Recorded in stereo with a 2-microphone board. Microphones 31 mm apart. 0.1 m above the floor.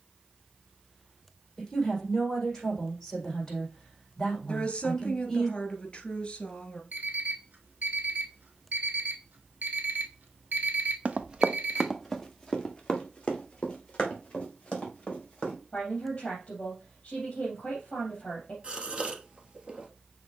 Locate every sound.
1.6 s a woman speaking: 15° left (ahead or behind), 5 m
4.5 s a woman speaking: 30° left (ahead or behind), 1.4 m
6.9 s an alarm clock: 70° right (ahead or behind), 1.5 m
11.1 s running footsteps: 45° right (ahead or behind), 0.8 m; by 15.6 s 35° left (ahead or behind), 4.5 m
15.7 s a woman speaking: 30° left (ahead or behind), 3.5 m
18.6 s a gasp: 30° right (ahead or behind), 1.5 m